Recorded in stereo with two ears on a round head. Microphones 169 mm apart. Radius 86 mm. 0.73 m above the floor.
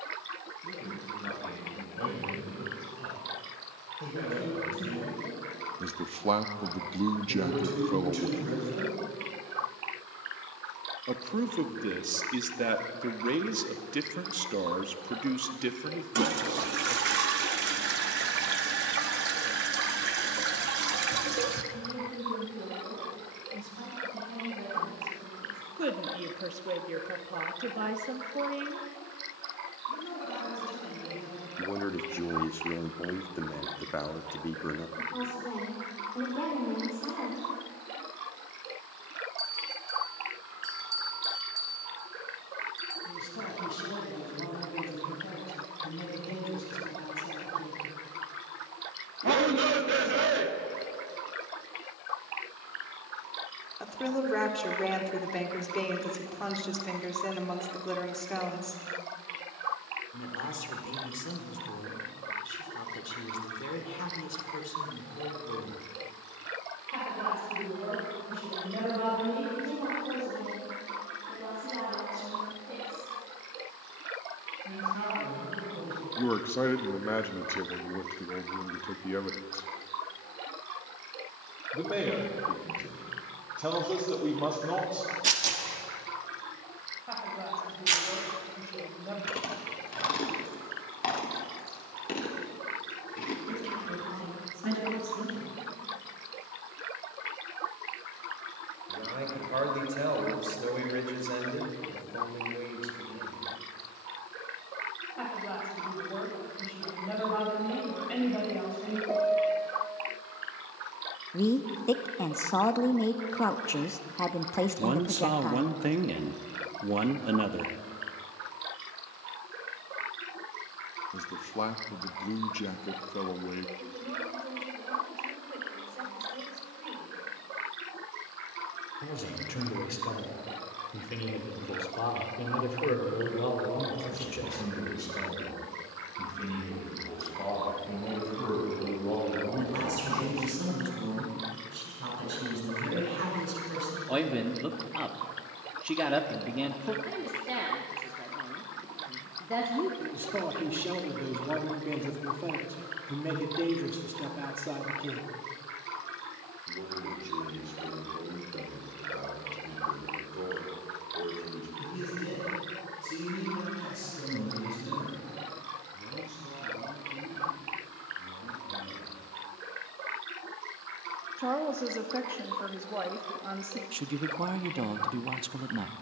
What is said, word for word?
As the flap of the blue jacket fell away. A proof of this is that the rays of different stars produce different effects. Couldn't you persuade your papa to buy some for you? He wondered if Julius really believed the men at the Bower to be Bruno. Possibly, but again on the outside. The star keeps sweating as one angles and propellers can make it dangerous to step outside the vehicle. A thrill of rapture ran through the banker's veins as he plunged his fingers in amongst the glittering stones. When at last her baby son was born, she thought that she was the very happiest person in the whole world. Half a glass for you, Lord. You should have never bothered me. Take all the clothes away. You were excited and imaginative when you went to the old room to take the evidence. The mayor, he continued, tells us that we must not... Half a glass for you, Lord. You should have never... It's capital coffee. It's meant to help sleeping. The eye could hardly tell where the snowy ridges ended and the foaming waves began. Half a glass for you, Lord. You should have never bothered me or anybody else anything. Three thick and solidly made crouchers had been placed one in the projectile. One saw one thing and one another. As the flap of the blue jacket fell away. If the Norman Jones would only turn quickly and set the slaves free. Tarzan turned away scared. If any had been close by, they might have heard a low growl almost at his chest. Turned away scared. If any had been close by, they might have heard a low growl almost. When at last her baby son was born, she thought that she was the very happiest person. Oyvind looked up. She got up and began pulling. I understand, Missus Redwing, he began, that you... The star he sheltered those one bands of Confederates to make it dangerous to step outside the camp. He wondered if Julius really believed the men at the Bower to be Bruno and Goy, or if he was... But he is dead, so you need not cast stones at his memory. One saw one thing and one another. Charles's affection for his wife, unseen... Should you require your dog to be watchful at night,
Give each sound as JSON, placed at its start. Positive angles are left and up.
{"t": 0.6, "sound": "a man speaking", "side_deg": 50, "distance_m": 5.5}
{"t": 1.9, "sound": "a man speaking", "side_deg": -70, "distance_m": 4.0}
{"t": 4.0, "sound": "a man speaking", "side_deg": 50, "distance_m": 3.0}
{"t": 5.8, "sound": "a man speaking", "side_deg": -30, "distance_m": 0.6}
{"t": 7.3, "sound": "a man speaking", "side_deg": -65, "distance_m": 3.5}
{"t": 11.1, "sound": "a man speaking", "side_deg": -45, "distance_m": 0.8}
{"t": 16.1, "sound": "a toilet flushing", "side_deg": -60, "distance_m": 0.9}
{"t": 21.7, "sound": "a woman speaking", "side_deg": -60, "distance_m": 5.5}
{"t": 25.8, "sound": "a woman speaking", "side_deg": -40, "distance_m": 1.0}
{"t": 29.9, "sound": "a woman speaking", "side_deg": 70, "distance_m": 7.0}
{"t": 31.6, "sound": "a man speaking", "side_deg": 15, "distance_m": 0.9}
{"t": 35.0, "sound": "a woman speaking", "side_deg": 15, "distance_m": 2.0}
{"t": 39.4, "sound": "a bell", "side_deg": -20, "distance_m": 2.5}
{"t": 43.0, "sound": "a man speaking", "side_deg": 80, "distance_m": 4.5}
{"t": 49.2, "sound": "a shout", "side_deg": -65, "distance_m": 1.0}
{"t": 53.8, "sound": "a woman speaking", "side_deg": 0, "distance_m": 2.0}
{"t": 60.1, "sound": "a man speaking", "side_deg": 75, "distance_m": 1.8}
{"t": 66.9, "sound": "a woman speaking", "side_deg": -30, "distance_m": 4.0}
{"t": 69.5, "sound": "a woman speaking", "side_deg": -15, "distance_m": 5.5}
{"t": 74.7, "sound": "a man speaking", "side_deg": -75, "distance_m": 4.5}
{"t": 76.2, "sound": "a man speaking", "side_deg": 10, "distance_m": 0.7}
{"t": 81.7, "sound": "a man speaking", "side_deg": -5, "distance_m": 1.7}
{"t": 85.2, "sound": "tearing paper", "side_deg": -40, "distance_m": 1.5}
{"t": 87.1, "sound": "a woman speaking", "side_deg": -15, "distance_m": 3.5}
{"t": 89.3, "sound": "chewing", "side_deg": 50, "distance_m": 1.9}
{"t": 93.5, "sound": "a woman speaking", "side_deg": -75, "distance_m": 7.0}
{"t": 98.9, "sound": "a man speaking", "side_deg": -45, "distance_m": 2.5}
{"t": 105.2, "sound": "a woman speaking", "side_deg": 5, "distance_m": 4.5}
{"t": 109.1, "sound": "a piano", "side_deg": -5, "distance_m": 1.0}
{"t": 111.3, "sound": "a woman speaking", "side_deg": 15, "distance_m": 0.7}
{"t": 114.8, "sound": "a man speaking", "side_deg": -40, "distance_m": 0.6}
{"t": 121.1, "sound": "a man speaking", "side_deg": 35, "distance_m": 0.6}
{"t": 123.8, "sound": "a woman speaking", "side_deg": -50, "distance_m": 3.0}
{"t": 129.0, "sound": "a man speaking", "side_deg": 55, "distance_m": 2.0}
{"t": 133.9, "sound": "a man speaking", "side_deg": 20, "distance_m": 5.0}
{"t": 139.5, "sound": "a man speaking", "side_deg": -80, "distance_m": 6.5}
{"t": 144.1, "sound": "a man speaking", "side_deg": -5, "distance_m": 1.1}
{"t": 147.1, "sound": "a woman speaking", "side_deg": -15, "distance_m": 1.1}
{"t": 150.0, "sound": "a man speaking", "side_deg": -15, "distance_m": 1.5}
{"t": 156.7, "sound": "a man speaking", "side_deg": -65, "distance_m": 2.5}
{"t": 161.8, "sound": "a man speaking", "side_deg": 80, "distance_m": 6.5}
{"t": 165.9, "sound": "a man speaking", "side_deg": -75, "distance_m": 7.0}
{"t": 171.4, "sound": "a woman speaking", "side_deg": -15, "distance_m": 1.1}
{"t": 173.9, "sound": "a man speaking", "side_deg": -30, "distance_m": 0.6}